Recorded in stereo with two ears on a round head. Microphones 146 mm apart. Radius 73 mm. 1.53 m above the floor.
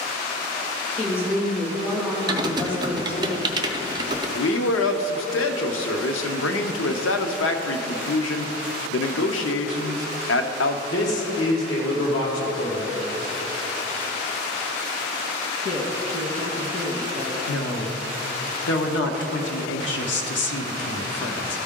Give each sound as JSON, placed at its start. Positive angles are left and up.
{"t": 1.0, "sound": "a woman speaking", "side_deg": 15, "distance_m": 2.0}
{"t": 2.3, "sound": "typing on a keyboard", "side_deg": -25, "distance_m": 0.6}
{"t": 4.3, "sound": "a man speaking", "side_deg": 90, "distance_m": 0.6}
{"t": 10.9, "sound": "a man speaking", "side_deg": 85, "distance_m": 1.3}
{"t": 15.6, "sound": "a woman speaking", "side_deg": 65, "distance_m": 1.5}
{"t": 17.5, "sound": "a woman speaking", "side_deg": 75, "distance_m": 1.0}